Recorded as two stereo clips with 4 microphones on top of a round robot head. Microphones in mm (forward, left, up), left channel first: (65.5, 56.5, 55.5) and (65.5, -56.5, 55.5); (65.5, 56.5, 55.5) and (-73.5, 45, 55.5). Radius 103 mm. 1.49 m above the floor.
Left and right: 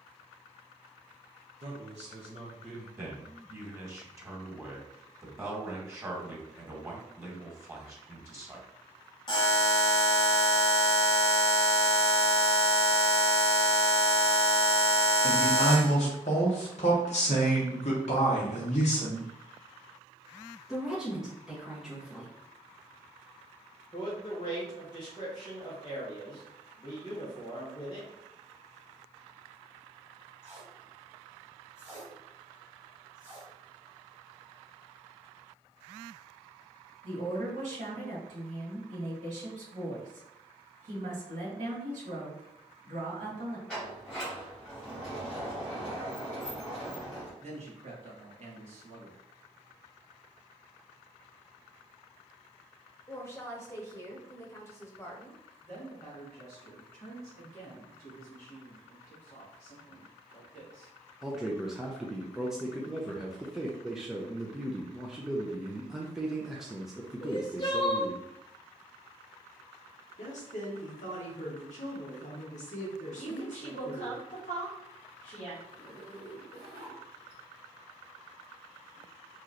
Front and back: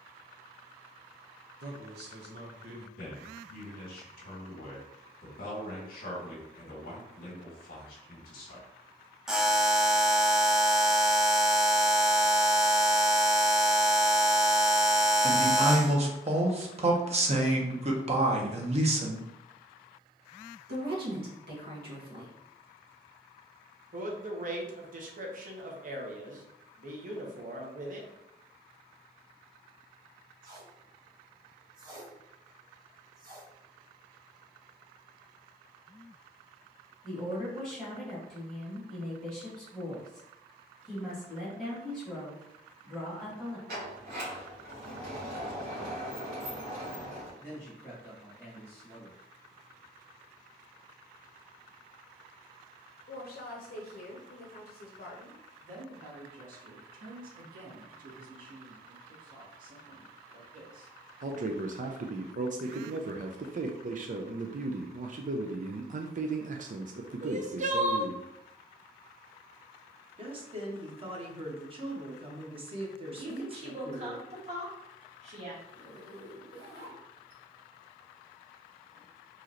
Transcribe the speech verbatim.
Douglas has not been then, even as she turned away. The bell rang sharply, and a white label flashed into sight. And the animals all stopped saying goodbye and listened. The regiment, they cried joyfully. Would the rate of description of areas be uniform with it? The order was shouted up to him in a bishop's voice. He must let down his robe, draw up a line. Then she crept up my hand and slowed. Or shall I stay here in the Countess's garden? Then the battered jester turns again to his machine and kicks off something like this. All drapers have to be, or else they could never have the faith they show in the beauty, washability, and unfading excellence of the goods they sell you. Just then he thought he heard the children coming to see if there's... You think she will come, Papa? She asked.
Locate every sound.
1.6 s a man speaking: 145° right, 0.8 m
3.0 s a man speaking: 25° right, 1.9 m
9.3 s a buzzer: 105° left, 0.5 m
15.2 s a man speaking: 140° left, 1.0 m
20.7 s a woman speaking: straight behind, 1.6 m
23.9 s a man speaking: 155° left, 1.0 m
30.4 s tape being pulled: 170° right, 2.5 m
37.0 s a woman speaking: 80° right, 2 m
43.7 s a sliding door: 175° left, 2.0 m
47.4 s a man speaking: 75° right, 2.0 m
53.1 s a woman speaking: 20° left, 0.8 m
55.6 s a woman speaking: 165° left, 2 m
61.2 s a man speaking: 175° right, 0.5 m
67.2 s crying: 150° left, 0.6 m
70.2 s a woman speaking: 135° left, 1.2 m
73.2 s a woman speaking: 145° left, 2 m
75.6 s a zipper: 150° right, 1.9 m